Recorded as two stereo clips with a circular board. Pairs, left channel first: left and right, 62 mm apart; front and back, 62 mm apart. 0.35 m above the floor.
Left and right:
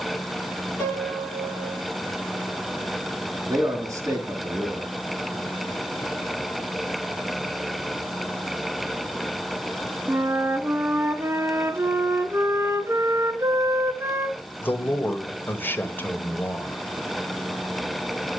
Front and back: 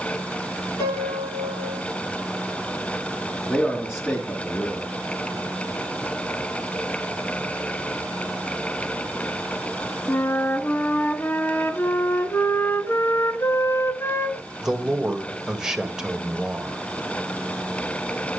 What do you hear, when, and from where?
0.8 s a piano: 30° left, 8 m
3.5 s a man speaking: 55° right, 2.5 m
10.1 s a flute: 50° right, 1.1 m
14.6 s a man speaking: 105° left, 1.6 m